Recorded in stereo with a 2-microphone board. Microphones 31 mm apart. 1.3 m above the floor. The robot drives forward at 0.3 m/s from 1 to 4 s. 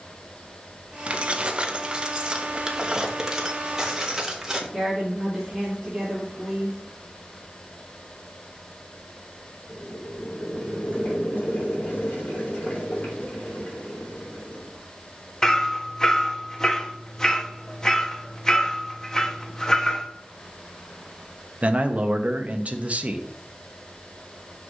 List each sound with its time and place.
1.1 s keys jangling: 40° right (ahead or behind), 0.7 m; by 4.6 s 20° right (ahead or behind), 1.5 m
4.7 s a woman speaking: centre (ahead or behind), 2.5 m
9.7 s boiling: 65° left (ahead or behind), 3 m
15.4 s hammering: 20° left (ahead or behind), 0.7 m
21.6 s a man speaking: 45° right (ahead or behind), 0.9 m